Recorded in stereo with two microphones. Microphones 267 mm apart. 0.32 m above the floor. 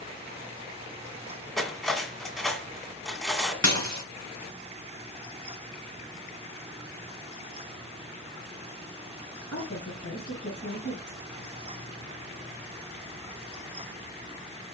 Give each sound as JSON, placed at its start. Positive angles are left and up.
{"t": 1.6, "sound": "cutlery clinking", "side_deg": 0, "distance_m": 1.8}
{"t": 3.6, "sound": "dishes clattering", "side_deg": 70, "distance_m": 3.0}
{"t": 9.5, "sound": "a woman speaking", "side_deg": 50, "distance_m": 4.0}